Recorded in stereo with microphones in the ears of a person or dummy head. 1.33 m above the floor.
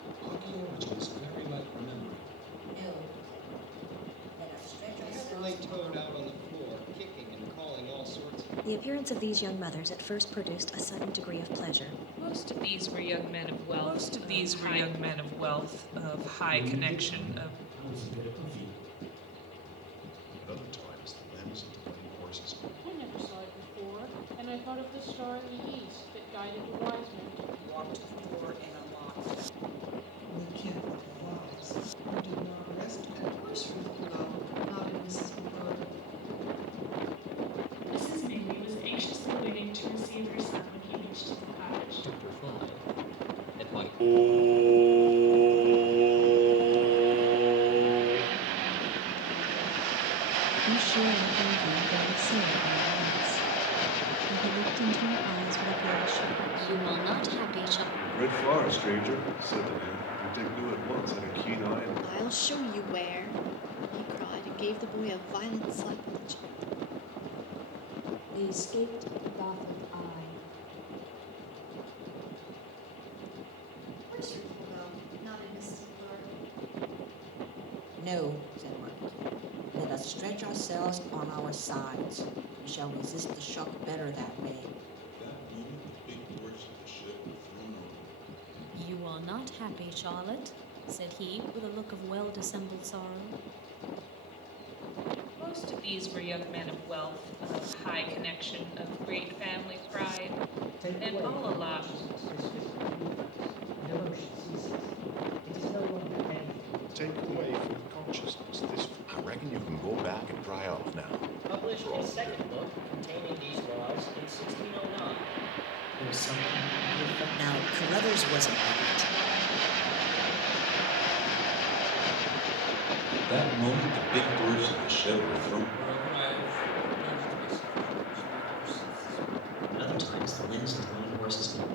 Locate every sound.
0.2 s a man speaking: 25° right (ahead or behind), 3.5 m
2.7 s a woman speaking: 65° right (ahead or behind), 2.5 m
5.0 s a man speaking: 55° right (ahead or behind), 3.5 m
8.7 s a woman speaking: 15° left (ahead or behind), 0.6 m
12.2 s a woman speaking: 50° left (ahead or behind), 1.0 m
13.8 s a woman speaking: 80° right, 1.3 m
16.5 s a man speaking: 50° right (ahead or behind), 6.5 m
20.4 s a man speaking: 25° left (ahead or behind), 2.5 m
22.8 s a woman speaking: 30° right (ahead or behind), 1.0 m
27.5 s a woman speaking: 75° right (ahead or behind), 3 m
30.3 s a woman speaking: 60° left (ahead or behind), 5 m
33.4 s a woman speaking: 35° left (ahead or behind), 7 m
37.9 s a woman speaking: 50° left (ahead or behind), 6 m
42.0 s a man speaking: 30° left (ahead or behind), 0.7 m
44.0 s singing: 55° right (ahead or behind), 2 m
50.6 s a woman speaking: 65° right (ahead or behind), 0.6 m
56.5 s a woman speaking: 55° right (ahead or behind), 1.8 m
58.0 s a man speaking: 10° left (ahead or behind), 1.8 m
62.0 s a woman speaking: 35° left (ahead or behind), 0.6 m
68.3 s a woman speaking: 75° left (ahead or behind), 1.0 m
74.1 s a woman speaking: 80° right, 3 m
78.0 s a woman speaking: 70° right (ahead or behind), 1.5 m
85.0 s a man speaking: 40° left (ahead or behind), 1.8 m
88.7 s a woman speaking: 55° right (ahead or behind), 0.8 m
95.4 s a woman speaking: centre (ahead or behind), 3 m
100.8 s a man speaking: 20° left (ahead or behind), 1.4 m
107.0 s a man speaking: 40° right (ahead or behind), 1.8 m
109.1 s a man speaking: 10° right (ahead or behind), 0.9 m
111.5 s a man speaking: 55° right (ahead or behind), 2.5 m
116.0 s a man speaking: 5° left (ahead or behind), 2.5 m
117.4 s a man speaking: 65° right (ahead or behind), 1.2 m
123.1 s a man speaking: 15° right (ahead or behind), 3 m
125.7 s a man speaking: 45° right (ahead or behind), 3 m
129.7 s a man speaking: 30° left (ahead or behind), 5 m